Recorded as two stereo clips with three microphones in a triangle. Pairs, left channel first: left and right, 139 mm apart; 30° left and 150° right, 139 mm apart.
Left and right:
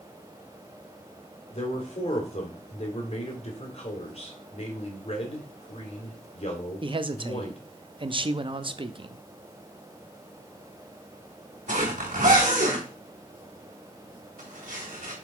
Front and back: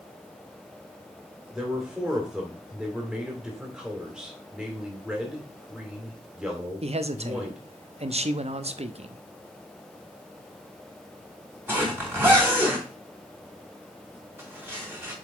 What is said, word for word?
There were four of them, and they were made of different colors, namely red, green, yellow, he hesitated, and white. And she went on speaking.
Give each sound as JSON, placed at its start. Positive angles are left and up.
{"t": 1.5, "sound": "a man speaking", "azimuth_deg": 125, "distance_m": 2.5}
{"t": 6.8, "sound": "a man speaking", "azimuth_deg": -130, "distance_m": 0.6}
{"t": 11.7, "sound": "a zipper", "azimuth_deg": -75, "distance_m": 3.0}